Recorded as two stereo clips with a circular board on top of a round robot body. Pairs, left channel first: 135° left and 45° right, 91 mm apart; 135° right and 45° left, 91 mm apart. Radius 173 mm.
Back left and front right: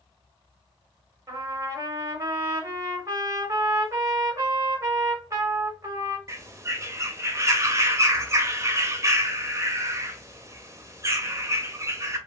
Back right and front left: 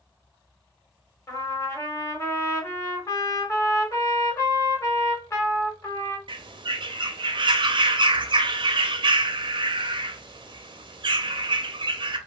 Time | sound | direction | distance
1.3 | a trumpet | 90° right | 1.5 m
6.3 | a bird | 15° left | 0.6 m